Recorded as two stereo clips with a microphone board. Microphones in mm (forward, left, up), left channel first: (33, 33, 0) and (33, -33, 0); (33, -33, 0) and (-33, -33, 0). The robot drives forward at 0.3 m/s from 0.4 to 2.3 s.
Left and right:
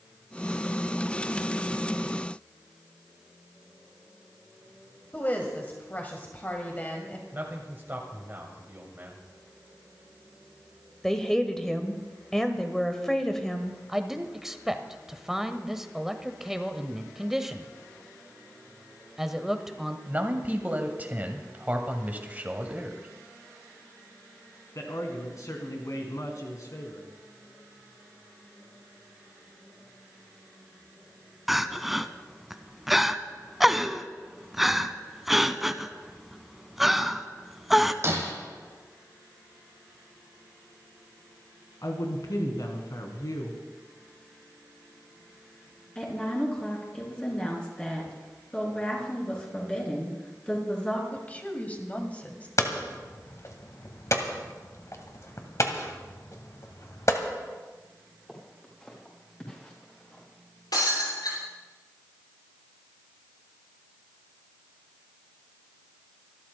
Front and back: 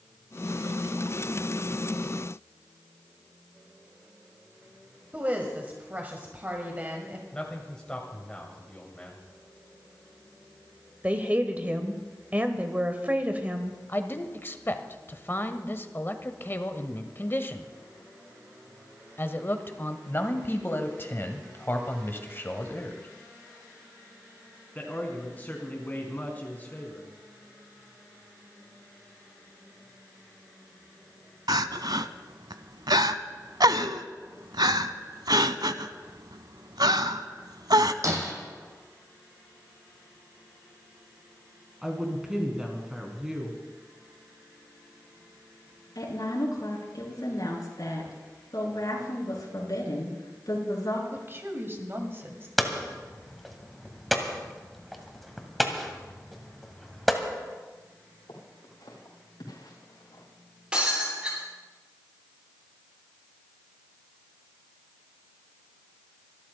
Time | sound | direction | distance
5.1 | a woman speaking | 135° left | 1.8 m
7.3 | a man speaking | 65° right | 1.8 m
11.0 | a woman speaking | 165° left | 1.3 m
13.9 | a man speaking | 10° right | 1.0 m
20.1 | a man speaking | 35° right | 1.6 m
24.8 | a man speaking | 60° left | 3 m
31.5 | crying | 175° right | 0.6 m
38.0 | breaking glass | 140° right | 2.5 m
41.8 | a woman speaking | 100° left | 3 m
46.0 | a woman speaking | 20° left | 5 m
51.1 | a woman speaking | 145° left | 2 m
52.6 | hammering | 90° left | 1.8 m
58.3 | footsteps | 10° left | 6 m
60.7 | breaking glass | 105° left | 8 m